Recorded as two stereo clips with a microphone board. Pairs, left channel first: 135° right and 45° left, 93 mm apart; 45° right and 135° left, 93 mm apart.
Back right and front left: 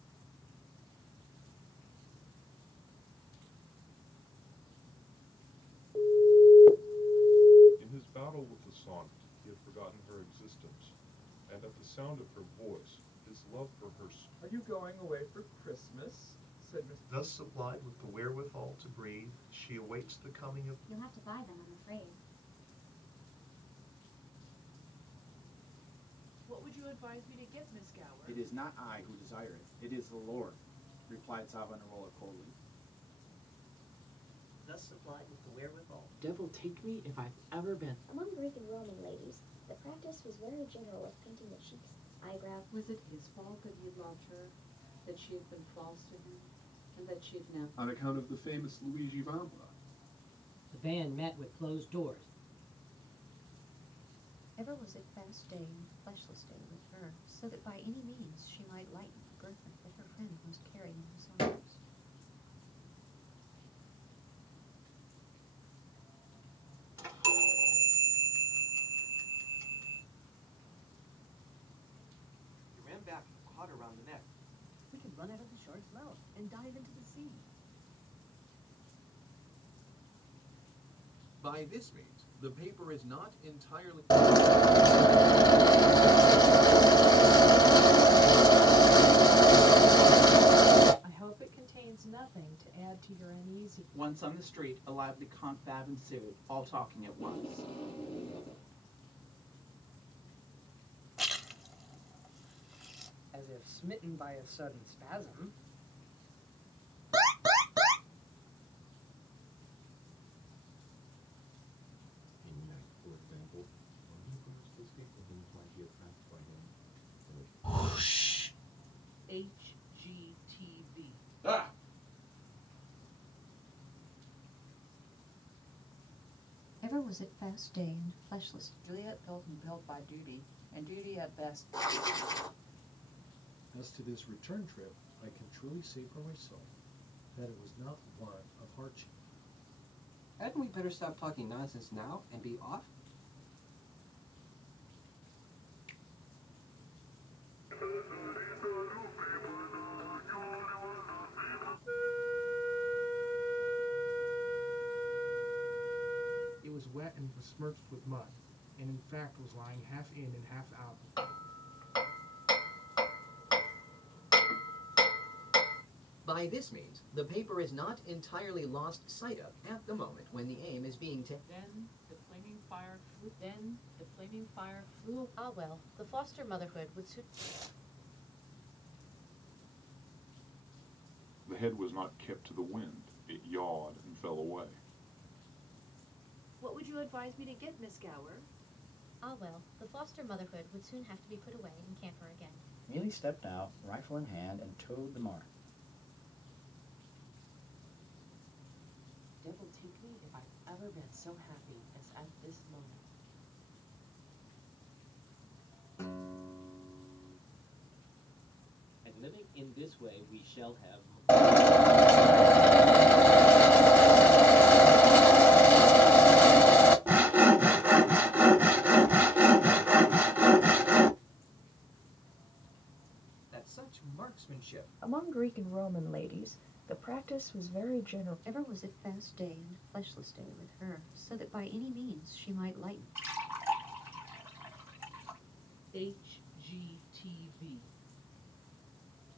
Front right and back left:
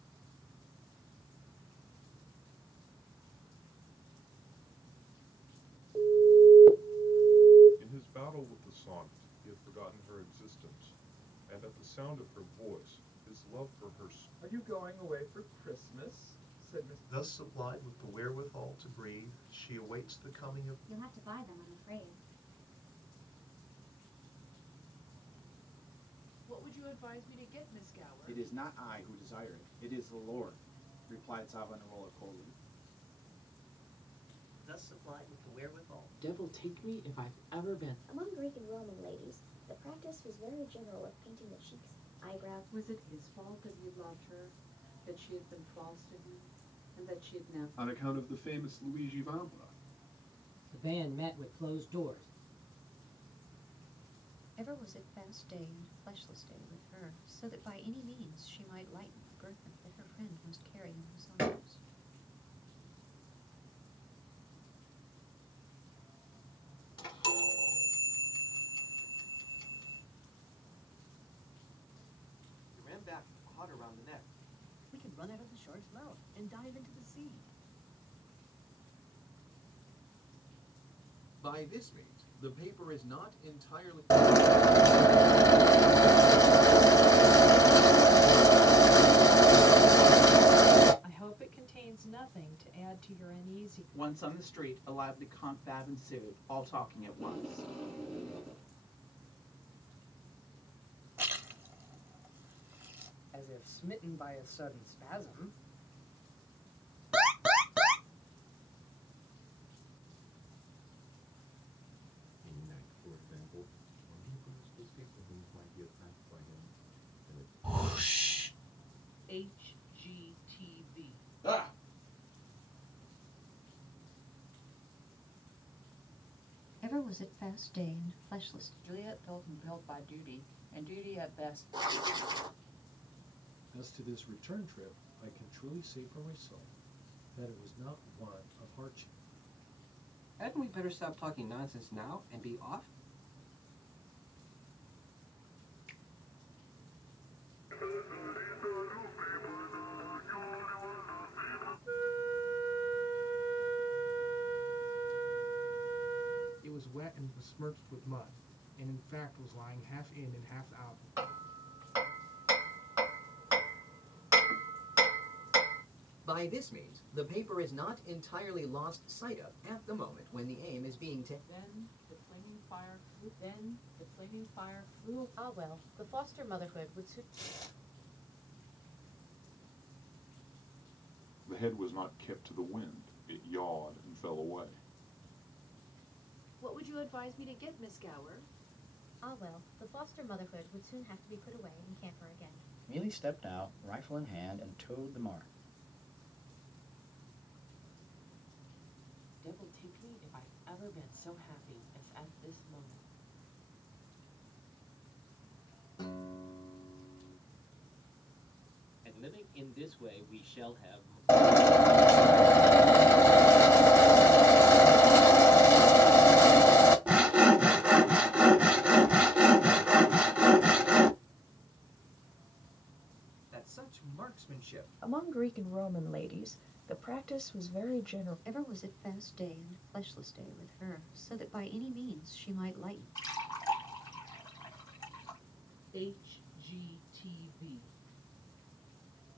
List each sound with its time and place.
6.0 s an alarm: 175° left, 1.1 m
7.8 s a man speaking: 160° right, 3 m
14.4 s a woman speaking: 175° right, 2 m
17.1 s a man speaking: 20° right, 2.5 m
20.9 s a woman speaking: straight behind, 2.5 m
26.5 s a woman speaking: 5° right, 1.9 m
28.3 s a man speaking: 90° right, 1.4 m
34.6 s a man speaking: 150° right, 3 m
36.2 s a woman speaking: 20° right, 2.5 m
38.1 s a woman speaking: 160° right, 3 m
42.7 s a woman speaking: 165° right, 3 m
47.8 s a man speaking: 130° right, 1.7 m
50.7 s a man speaking: 170° left, 2 m
54.6 s a woman speaking: 140° right, 1.2 m
61.4 s a door slam: 155° right, 3 m
67.0 s a chime: 15° right, 1.4 m
72.8 s a man speaking: 25° right, 2.5 m
74.9 s a man speaking: 35° left, 0.9 m
81.4 s a man speaking: 10° right, 2.5 m
84.1 s a drill: 100° right, 1.1 m
91.0 s a woman speaking: 30° left, 1.8 m
93.9 s a woman speaking: 10° right, 1.9 m
97.1 s tape being pulled: 140° right, 1.6 m
101.2 s a splash: 130° left, 0.5 m
103.3 s a man speaking: 10° right, 1.1 m
107.1 s an alarm: 60° left, 1.2 m
112.4 s a man speaking: 165° right, 3 m
117.6 s a whoosh: 155° right, 3 m
119.3 s a woman speaking: 10° left, 1.2 m
121.4 s a shout: 30° right, 1.4 m
126.8 s a woman speaking: 115° right, 2 m
128.8 s a woman speaking: 100° right, 1.5 m
131.7 s writing: 170° left, 0.9 m
133.7 s a man speaking: straight behind, 2.5 m
140.4 s a man speaking: 150° right, 1.7 m
145.9 s a finger snap: 160° right, 3 m
147.7 s singing: 95° right, 0.7 m
151.9 s a flute: 165° left, 0.8 m
156.6 s a man speaking: 5° right, 2.5 m
161.2 s hammering: 175° right, 2.5 m
166.2 s a man speaking: 170° right, 2.5 m
171.5 s a woman speaking: 40° right, 1.6 m
173.4 s a woman speaking: 50° right, 1.6 m
175.4 s a woman speaking: 140° left, 1.2 m
177.3 s tearing paper: 5° right, 2 m
181.5 s a man speaking: 25° right, 1.7 m
186.6 s a woman speaking: 10° right, 2.5 m
189.2 s a woman speaking: 35° right, 1.4 m
192.9 s a man speaking: 145° right, 1.2 m
199.4 s a woman speaking: 15° left, 1.4 m
206.0 s a guitar: 75° right, 1.2 m
209.1 s a man speaking: 145° right, 1.6 m
211.3 s a drill: 75° right, 1.6 m
217.1 s sawing: 80° left, 0.6 m
223.5 s a man speaking: 165° right, 3 m
225.0 s a woman speaking: 115° right, 1.0 m
228.4 s a woman speaking: 20° left, 1.1 m
233.2 s a splash: 15° right, 1.7 m
235.9 s a woman speaking: 175° left, 2.5 m